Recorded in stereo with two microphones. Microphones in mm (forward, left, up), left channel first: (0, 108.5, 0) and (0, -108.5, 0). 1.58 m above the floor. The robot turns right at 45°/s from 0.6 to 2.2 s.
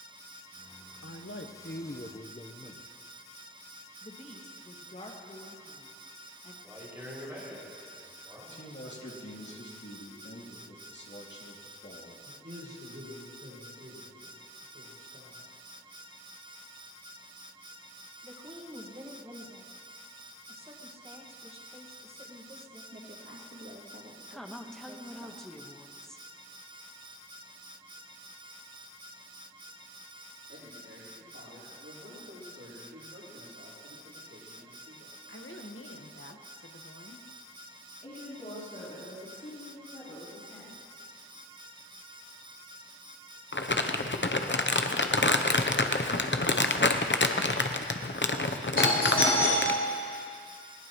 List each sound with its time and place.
1.0 s a man speaking: 100° left, 1.0 m; by 2.9 s 150° left, 1.0 m
4.0 s a woman speaking: 30° left (ahead or behind), 2.0 m
6.6 s a man speaking: 10° right (ahead or behind), 5.5 m
8.4 s a man speaking: 55° left (ahead or behind), 2.5 m
12.2 s a man speaking: 45° right (ahead or behind), 6 m
18.2 s a woman speaking: 25° right (ahead or behind), 1.7 m
22.9 s a woman speaking: 55° right (ahead or behind), 2.5 m
24.3 s a woman speaking: 5° left (ahead or behind), 1.2 m
30.5 s a man speaking: 80° right, 4.5 m
35.3 s a woman speaking: 70° left (ahead or behind), 1.3 m
38.0 s a woman speaking: 40° left (ahead or behind), 4 m
43.5 s crumpling: 55° left (ahead or behind), 0.7 m
48.8 s a doorbell: 60° left (ahead or behind), 4 m